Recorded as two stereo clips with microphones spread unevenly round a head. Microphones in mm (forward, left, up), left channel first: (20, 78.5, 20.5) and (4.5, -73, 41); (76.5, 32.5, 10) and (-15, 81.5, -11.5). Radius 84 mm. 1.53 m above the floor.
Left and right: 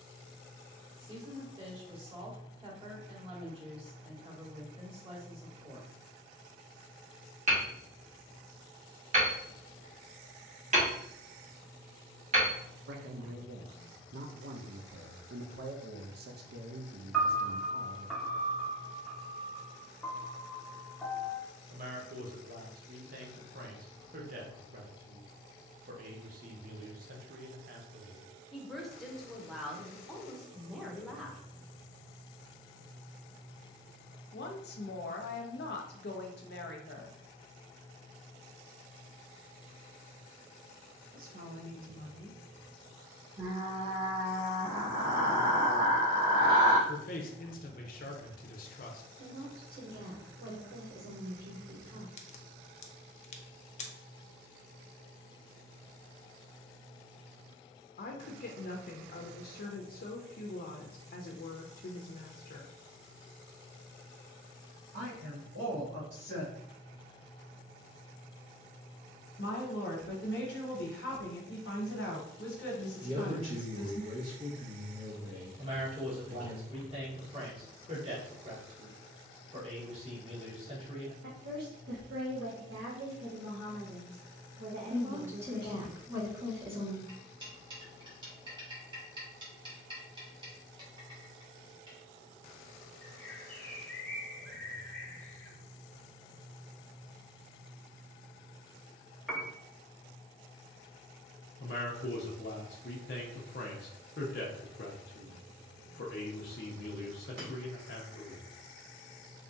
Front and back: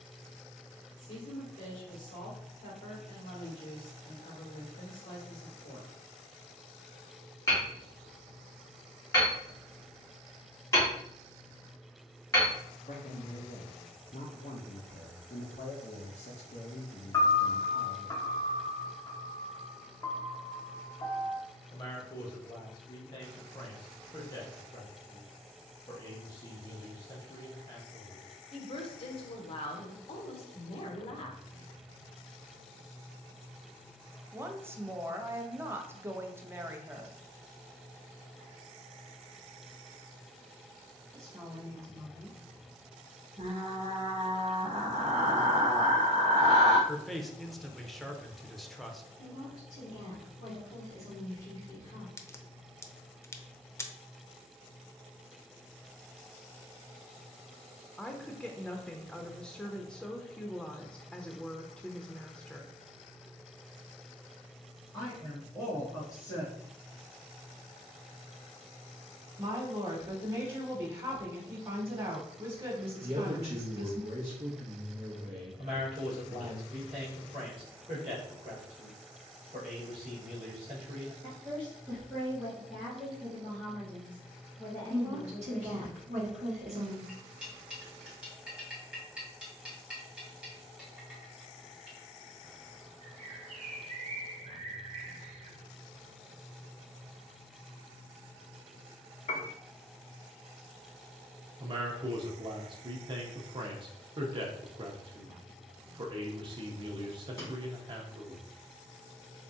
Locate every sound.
1.0 s a woman speaking: 40° right, 1.8 m
7.5 s hammering: 75° right, 1.4 m
12.9 s a man speaking: 75° right, 0.7 m
17.1 s a piano: 5° right, 0.7 m
21.7 s a man speaking: 75° right, 0.7 m
28.5 s a woman speaking: 10° right, 0.9 m
34.3 s a woman speaking: 85° left, 0.8 m
41.1 s a woman speaking: 135° right, 0.9 m
43.4 s frying: 155° right, 1.2 m
46.9 s a man speaking: 55° left, 0.6 m
49.2 s a woman speaking: 75° right, 2 m
52.2 s a crack: 35° left, 0.6 m
58.0 s a woman speaking: 60° left, 0.5 m
64.9 s a woman speaking: 90° right, 2 m
69.4 s a woman speaking: 100° left, 1.1 m
73.0 s a man speaking: 155° right, 0.7 m
75.6 s a man speaking: 150° right, 1.4 m
81.2 s a woman speaking: 120° right, 1.4 m
84.9 s a woman speaking: 165° right, 0.9 m
87.1 s cutlery clinking: 115° right, 1.0 m
93.0 s a bird: 170° left, 0.5 m
99.3 s a piano: straight ahead, 0.6 m
101.6 s a man speaking: 110° left, 0.7 m
107.4 s breaking glass: 80° right, 2 m